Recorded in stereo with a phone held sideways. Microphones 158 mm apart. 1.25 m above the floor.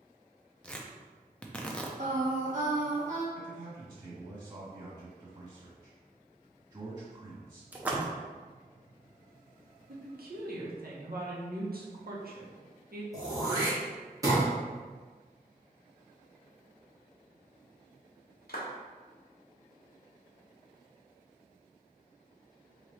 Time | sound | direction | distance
0.6 | tearing paper | 5° left (ahead or behind) | 0.5 m
2.0 | singing | 55° right (ahead or behind) | 1.5 m
3.4 | a man speaking | 30° right (ahead or behind) | 1.7 m
7.7 | a splash | 10° right (ahead or behind) | 0.7 m
9.9 | a woman speaking | 75° right (ahead or behind) | 1.1 m
13.1 | throat clearing | 20° right (ahead or behind) | 1.7 m
18.5 | a clap | 75° left (ahead or behind) | 1.0 m